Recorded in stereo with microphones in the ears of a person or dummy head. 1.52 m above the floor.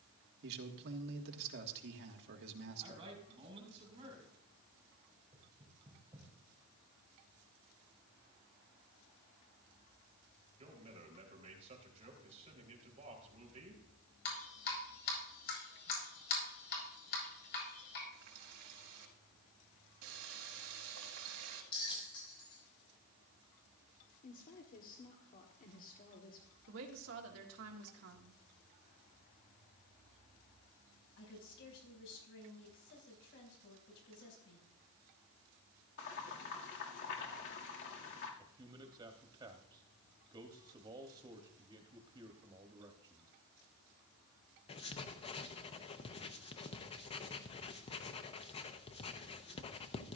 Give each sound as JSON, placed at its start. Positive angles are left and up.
{"t": 0.4, "sound": "a man speaking", "side_deg": -65, "distance_m": 1.7}
{"t": 2.8, "sound": "a man speaking", "side_deg": -30, "distance_m": 5.5}
{"t": 5.3, "sound": "knocking", "side_deg": -20, "distance_m": 7.0}
{"t": 10.6, "sound": "a man speaking", "side_deg": -35, "distance_m": 4.0}
{"t": 14.2, "sound": "dripping", "side_deg": 60, "distance_m": 5.0}
{"t": 18.1, "sound": "a running tap", "side_deg": -75, "distance_m": 3.5}
{"t": 21.7, "sound": "a bell", "side_deg": 30, "distance_m": 6.0}
{"t": 24.2, "sound": "a woman speaking", "side_deg": 50, "distance_m": 1.4}
{"t": 26.7, "sound": "a woman speaking", "side_deg": -75, "distance_m": 1.5}
{"t": 31.2, "sound": "a woman speaking", "side_deg": 70, "distance_m": 6.0}
{"t": 36.0, "sound": "boiling", "side_deg": 65, "distance_m": 2.0}
{"t": 38.4, "sound": "a man speaking", "side_deg": -25, "distance_m": 1.0}
{"t": 44.7, "sound": "writing", "side_deg": 25, "distance_m": 0.6}